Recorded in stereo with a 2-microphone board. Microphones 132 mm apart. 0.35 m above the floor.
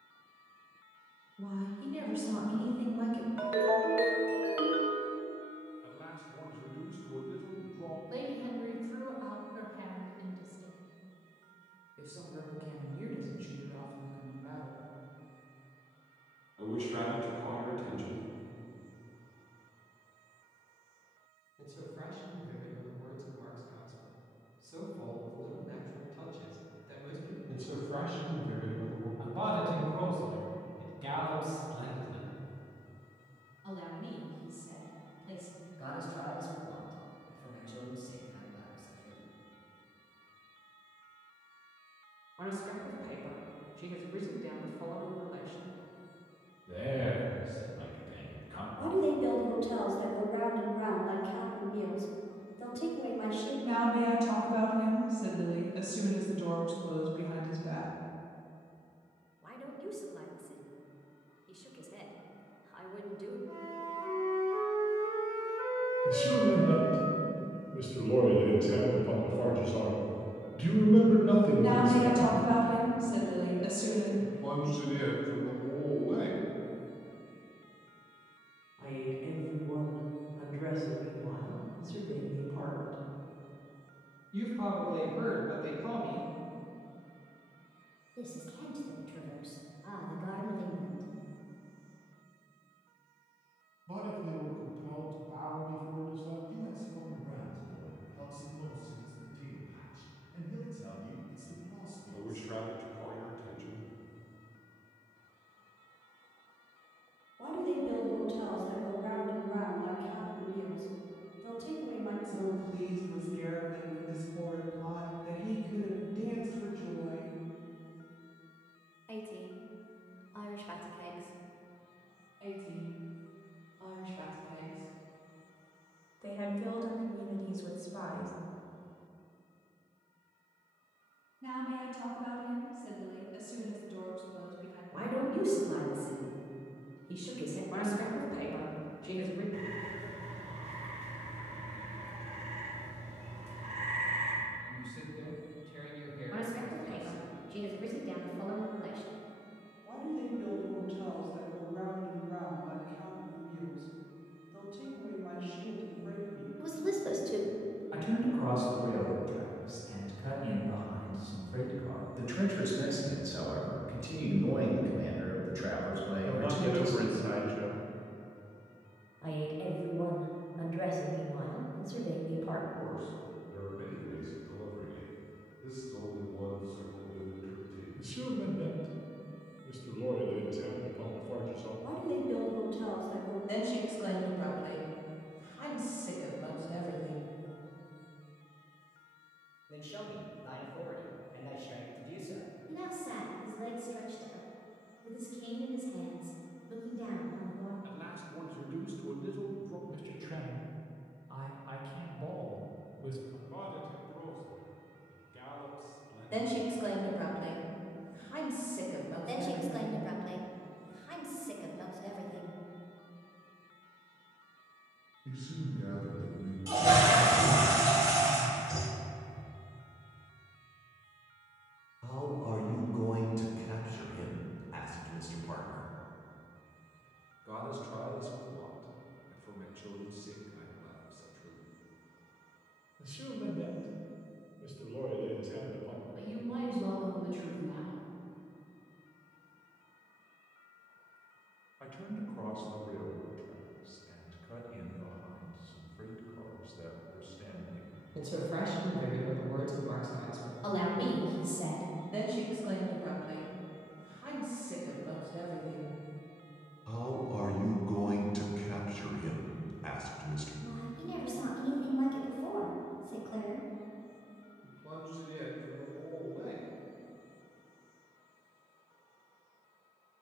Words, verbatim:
Why, he never saw anything like it. At last one is reduced to a little drop. Lady Henry threw out her hand in disdain. If some rebel cannoneer doesn't shoot it off in the coming battle. I wish rather to call your attention. It's so fresh and vivid are the words of Mark's gospel, so full of little natural touches that most people. It's so fresh and vivid are the words. I bought it in Crowsler. It gallops splendidly. Allow me, he said, placing. God has tried us for want, and for my children's sake I allow such living. On a scrap of paper, she has written down the following relation. There, said my companion, come. Why do they build hotels that go round and round like Captain Meals? They'll take away my ship. Now may I talk about him? Said Lily, as soon as the door was closed behind his back. Why don't you supply the city? He shook his head. I wouldn't do it. Monsieur Knight, Mister Loreley examined upon the Farge's arm. Do you remember nothing? Now may I talk about him? Said Lily, as soon as plunged it in from the whole way. I ate every one, undressing meanwhile, and surveying the apartment. You've probably heard what they call me. This is Kent that we traverse. Ah, the Garden of England. But if they were compelled to bow before it as well, you might see one of Ramsboy, Helsingfors is the potato patch, and he'll tell you it's the philosophy. I wish rather to call your attention. Why do they build hotels that go round and round like Captain Meals? They'll take away my. So pleased was Gareth with this horrid plot that he could have danced for joy. Eighteen. Irish batter cakes. Eighteen. Irish batter cakes. They had filled our communities with spies. Now may I talk about him? Said Lily, as soon as the door was closed behind him. Why don't you supply the city? He shook his head. On a scrap of paper, she has written. You sit there, tearing your hair. On a scrap of paper, she has written down the following relation. Why do they build hotels that go round and round like Captain Meals? They'll take away my shield and break me. It was listless too. I turned across the railroad tracks and cut in behind some freight car. The treacherous Mexicans, however, continued annoying the commander of the travelers by urging him over inside Joe. I ate every one, undressing meanwhile, and surveying the apartment. Of course, there are many ways of delivering it. This is only one of several good interpretations. Monsieur Manette, Mister Loreley examined upon the Farge's arm. Why do they build hotels that go? Then she exclaimed abruptly, I'm sick of most everything. Then show me thy authority and thy strength to do so. He now sat, his legs stretched out, with his cane in his hands, looking down on the water. At last one is reduced to a little drop. Mister Trent, I I can't ball. Was bought it in Crowsler. Gallops. Then she exclaimed abruptly, I'm sick of most. Then she exclaimed abruptly, I'm sick of most everything. He soon gathered that we. How are you going to capture him? Asked Mister Parker. God has tried us with want, and for my children's sake I allow such relief. Monsieur Manette, Mister Loreley examined upon. But you might as well know the truth now. I turned across the railroad tracks and cut in behind some freight cars that were standing. It's so fresh and vivid are the words of Mark's gospel. Allow me, he said. Then she exclaimed abruptly, I'm sick of most everything. How are you going to capture him? Asked Mister Why, he never saw anything like it before, said Claire. He plunged it in from the whole way.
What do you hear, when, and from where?
1.4 s a woman speaking: 15° right (ahead or behind), 1.5 m
3.4 s a ringtone: 15° right (ahead or behind), 0.7 m
5.8 s a man speaking: 10° left (ahead or behind), 1.2 m
8.1 s a woman speaking: 25° right (ahead or behind), 1.0 m
12.0 s a woman speaking: 20° right (ahead or behind), 1.0 m
16.6 s a man speaking: 55° right (ahead or behind), 1.7 m
21.6 s a man speaking: 15° right (ahead or behind), 1.7 m
27.5 s a man speaking: 50° right (ahead or behind), 2.0 m
29.2 s a man speaking: 30° right (ahead or behind), 1.8 m
33.6 s a woman speaking: 55° right (ahead or behind), 1.9 m
35.8 s a man speaking: 35° left (ahead or behind), 1.7 m
42.4 s a woman speaking: 25° right (ahead or behind), 1.1 m
46.7 s a man speaking: 40° right (ahead or behind), 1.4 m
48.8 s a woman speaking: 45° left (ahead or behind), 1.4 m
53.6 s a woman speaking: 55° right (ahead or behind), 1.3 m
59.4 s a woman speaking: centre (ahead or behind), 0.9 m
63.5 s a flute: 25° right (ahead or behind), 0.9 m
66.0 s a man speaking: 10° left (ahead or behind), 1.1 m
71.6 s a woman speaking: 40° right (ahead or behind), 1.6 m
74.2 s a man speaking: 5° left (ahead or behind), 1.8 m
78.8 s a woman speaking: 10° right (ahead or behind), 1.9 m
84.3 s a woman speaking: 25° right (ahead or behind), 1.9 m
88.2 s a woman speaking: 5° left (ahead or behind), 1.0 m
93.9 s a man speaking: 50° right (ahead or behind), 1.8 m
96.5 s a man speaking: 25° left (ahead or behind), 1.4 m
102.1 s a man speaking: 20° left (ahead or behind), 1.1 m
107.4 s a woman speaking: 55° right (ahead or behind), 2.0 m
112.2 s a woman speaking: 5° left (ahead or behind), 1.9 m
119.1 s a woman speaking: 15° left (ahead or behind), 0.8 m
122.4 s a woman speaking: 35° right (ahead or behind), 1.7 m
126.2 s a woman speaking: 25° left (ahead or behind), 1.1 m
131.4 s a woman speaking: 50° right (ahead or behind), 1.5 m
134.9 s a woman speaking: 30° right (ahead or behind), 0.9 m
137.7 s a woman speaking: 30° left (ahead or behind), 1.2 m
139.5 s a bird: 55° right (ahead or behind), 1.2 m
144.6 s a man speaking: 5° left (ahead or behind), 1.5 m
146.3 s a woman speaking: centre (ahead or behind), 1.3 m
149.8 s a woman speaking: 10° right (ahead or behind), 1.9 m
156.6 s a woman speaking: 5° right (ahead or behind), 0.8 m
157.9 s a man speaking: 50° right (ahead or behind), 2.0 m
162.1 s a man speaking: 25° right (ahead or behind), 1.9 m
166.2 s a man speaking: 15° right (ahead or behind), 0.8 m
169.2 s a woman speaking: 20° left (ahead or behind), 1.1 m
172.8 s a man speaking: 25° left (ahead or behind), 1.6 m
178.0 s a man speaking: centre (ahead or behind), 1.1 m
181.8 s a woman speaking: 15° left (ahead or behind), 1.0 m
183.5 s a woman speaking: 20° left (ahead or behind), 1.6 m
189.7 s a man speaking: 20° left (ahead or behind), 1.3 m
192.7 s a woman speaking: 30° right (ahead or behind), 1.2 m
197.8 s a man speaking: 15° right (ahead or behind), 1.0 m
199.9 s a man speaking: 35° right (ahead or behind), 1.1 m
203.3 s a man speaking: 20° left (ahead or behind), 0.8 m
206.3 s a woman speaking: 15° left (ahead or behind), 1.3 m
209.3 s a woman speaking: centre (ahead or behind), 1.1 m
215.2 s a man speaking: 35° right (ahead or behind), 1.1 m
216.7 s a toilet flushing: 25° right (ahead or behind), 0.9 m
222.0 s a man speaking: 20° left (ahead or behind), 1.2 m
227.4 s a man speaking: 15° right (ahead or behind), 1.1 m
233.0 s a man speaking: 5° right (ahead or behind), 1.3 m
236.1 s a woman speaking: 10° right (ahead or behind), 1.1 m
241.8 s a man speaking: 10° left (ahead or behind), 1.1 m
248.2 s a man speaking: 35° right (ahead or behind), 1.2 m
250.6 s a woman speaking: 35° left (ahead or behind), 1.5 m
252.1 s a woman speaking: 10° right (ahead or behind), 1.2 m
256.9 s a man speaking: 5° left (ahead or behind), 1.0 m
260.6 s a woman speaking: 30° left (ahead or behind), 1.2 m
264.6 s a man speaking: 20° right (ahead or behind), 0.8 m